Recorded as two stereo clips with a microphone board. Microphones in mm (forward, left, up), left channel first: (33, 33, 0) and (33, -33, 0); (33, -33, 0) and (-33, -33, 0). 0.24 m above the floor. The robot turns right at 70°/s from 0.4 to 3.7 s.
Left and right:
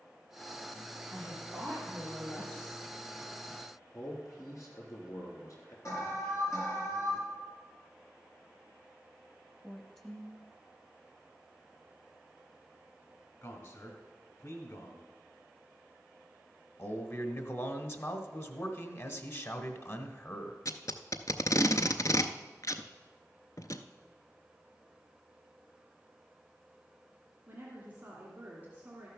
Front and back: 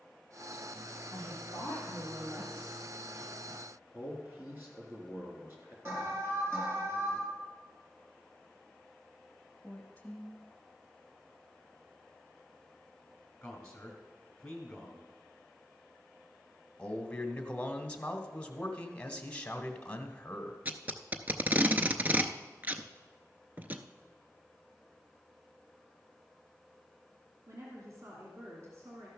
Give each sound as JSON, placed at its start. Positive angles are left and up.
{"t": 1.1, "sound": "a woman speaking", "azimuth_deg": -30, "distance_m": 5.0}
{"t": 3.9, "sound": "a man speaking", "azimuth_deg": 125, "distance_m": 3.5}
{"t": 5.8, "sound": "an alarm", "azimuth_deg": 130, "distance_m": 3.5}
{"t": 9.6, "sound": "a woman speaking", "azimuth_deg": 20, "distance_m": 1.4}
{"t": 13.4, "sound": "a man speaking", "azimuth_deg": 75, "distance_m": 2.5}
{"t": 16.8, "sound": "a man speaking", "azimuth_deg": 65, "distance_m": 1.3}
{"t": 20.6, "sound": "tape being pulled", "azimuth_deg": 120, "distance_m": 0.6}
{"t": 27.5, "sound": "a woman speaking", "azimuth_deg": -150, "distance_m": 2.5}